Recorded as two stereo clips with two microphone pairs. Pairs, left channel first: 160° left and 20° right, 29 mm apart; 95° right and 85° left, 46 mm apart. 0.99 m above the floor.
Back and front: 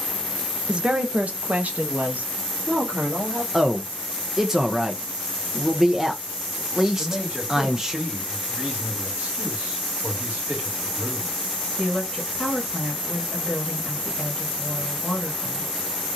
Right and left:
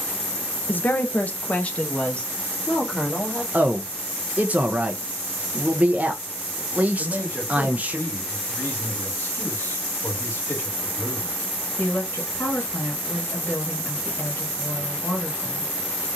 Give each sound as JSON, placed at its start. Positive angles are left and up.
{"t": 0.7, "sound": "a woman speaking", "azimuth_deg": -60, "distance_m": 0.6}
{"t": 3.5, "sound": "a man speaking", "azimuth_deg": 45, "distance_m": 0.5}
{"t": 7.0, "sound": "a man speaking", "azimuth_deg": -55, "distance_m": 2.5}
{"t": 11.8, "sound": "a woman speaking", "azimuth_deg": -130, "distance_m": 1.2}